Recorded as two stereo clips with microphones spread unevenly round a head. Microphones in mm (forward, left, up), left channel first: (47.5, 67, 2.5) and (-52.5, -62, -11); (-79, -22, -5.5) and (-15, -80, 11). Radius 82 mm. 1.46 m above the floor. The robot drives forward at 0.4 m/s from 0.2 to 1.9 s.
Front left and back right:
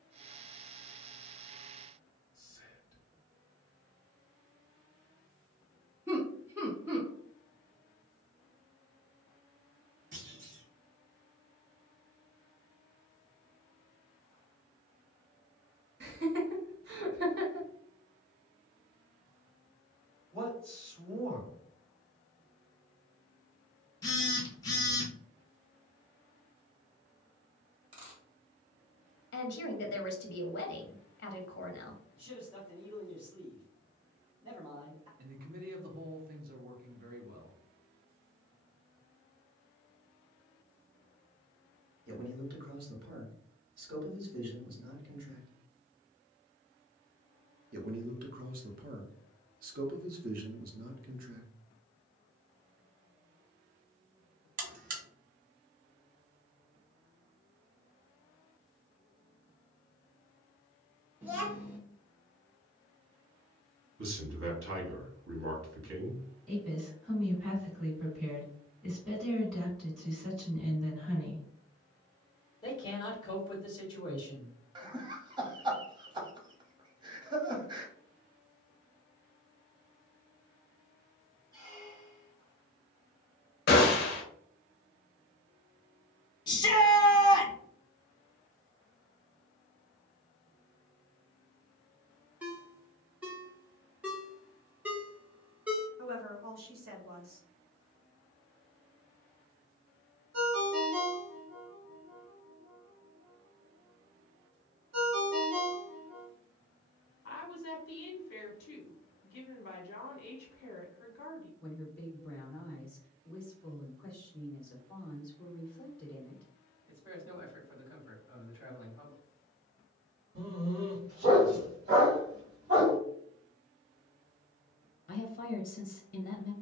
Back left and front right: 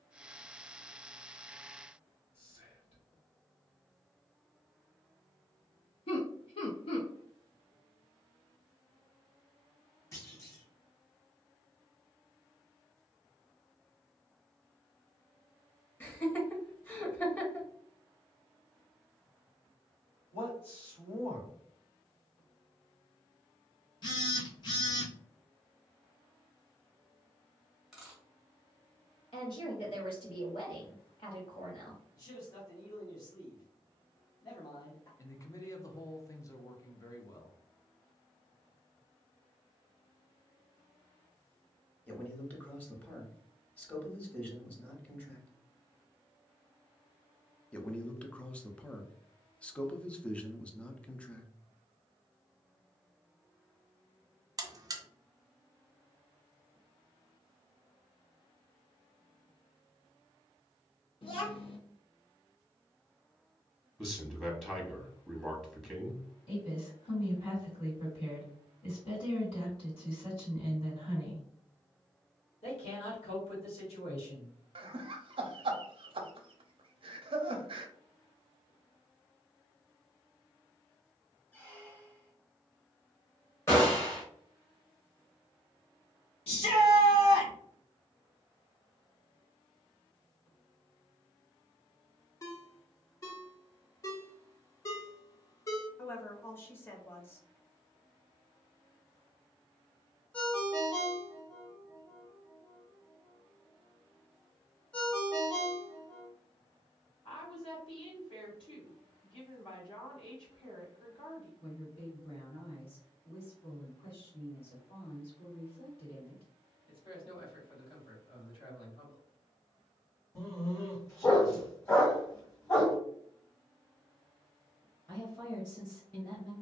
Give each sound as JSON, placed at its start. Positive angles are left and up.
{"t": 2.3, "sound": "whispering", "azimuth_deg": 120, "distance_m": 1.3}
{"t": 6.1, "sound": "laughter", "azimuth_deg": 155, "distance_m": 0.5}
{"t": 10.1, "sound": "a clunk", "azimuth_deg": -165, "distance_m": 1.4}
{"t": 16.0, "sound": "laughter", "azimuth_deg": -155, "distance_m": 1.1}
{"t": 20.3, "sound": "a man speaking", "azimuth_deg": 135, "distance_m": 1.4}
{"t": 24.0, "sound": "a phone buzzing", "azimuth_deg": 105, "distance_m": 0.7}
{"t": 27.9, "sound": "a dropped coin", "azimuth_deg": -110, "distance_m": 1.1}
{"t": 29.3, "sound": "a woman speaking", "azimuth_deg": 75, "distance_m": 0.8}
{"t": 32.1, "sound": "a man speaking", "azimuth_deg": 175, "distance_m": 1.0}
{"t": 35.2, "sound": "a man speaking", "azimuth_deg": -165, "distance_m": 0.7}
{"t": 42.1, "sound": "a man speaking", "azimuth_deg": -155, "distance_m": 1.1}
{"t": 47.7, "sound": "a man speaking", "azimuth_deg": -150, "distance_m": 0.5}
{"t": 54.6, "sound": "a buzzer", "azimuth_deg": -85, "distance_m": 0.6}
{"t": 61.2, "sound": "a child speaking", "azimuth_deg": 150, "distance_m": 1.2}
{"t": 64.0, "sound": "a man speaking", "azimuth_deg": -135, "distance_m": 1.0}
{"t": 66.5, "sound": "a woman speaking", "azimuth_deg": 140, "distance_m": 1.8}
{"t": 72.6, "sound": "a man speaking", "azimuth_deg": 115, "distance_m": 1.1}
{"t": 74.8, "sound": "laughter", "azimuth_deg": -65, "distance_m": 0.7}
{"t": 81.5, "sound": "a squeak", "azimuth_deg": -150, "distance_m": 1.0}
{"t": 83.7, "sound": "a gunshot", "azimuth_deg": 75, "distance_m": 0.6}
{"t": 86.5, "sound": "a shout", "azimuth_deg": 120, "distance_m": 1.0}
{"t": 92.4, "sound": "a ringtone", "azimuth_deg": 150, "distance_m": 0.6}
{"t": 96.0, "sound": "a woman speaking", "azimuth_deg": -160, "distance_m": 1.0}
{"t": 100.3, "sound": "a ringtone", "azimuth_deg": -140, "distance_m": 0.9}
{"t": 107.2, "sound": "a woman speaking", "azimuth_deg": 80, "distance_m": 1.2}
{"t": 111.6, "sound": "a woman speaking", "azimuth_deg": 135, "distance_m": 1.7}
{"t": 116.9, "sound": "a man speaking", "azimuth_deg": 150, "distance_m": 1.7}
{"t": 120.3, "sound": "a dog barking", "azimuth_deg": -165, "distance_m": 1.8}
{"t": 125.1, "sound": "a woman speaking", "azimuth_deg": 55, "distance_m": 0.5}